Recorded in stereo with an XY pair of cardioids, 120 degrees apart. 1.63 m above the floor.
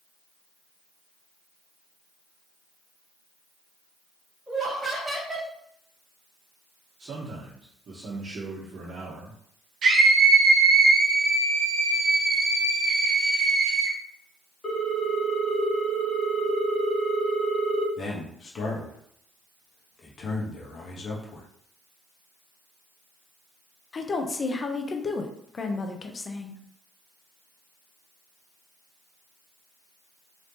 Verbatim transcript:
Sometimes the sun showed for an hour. Then, startled, they turned their eyes upward. I don't see how he could do it, Grandmother kept saying.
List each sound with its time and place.
4.5 s laughter: 5° right, 1.6 m
7.0 s a man speaking: 50° right, 1.2 m
9.8 s a scream: 70° right, 0.8 m
14.6 s a ringtone: 25° left, 1.7 m
18.0 s a man speaking: 45° left, 1.0 m
23.9 s a woman speaking: 35° left, 0.6 m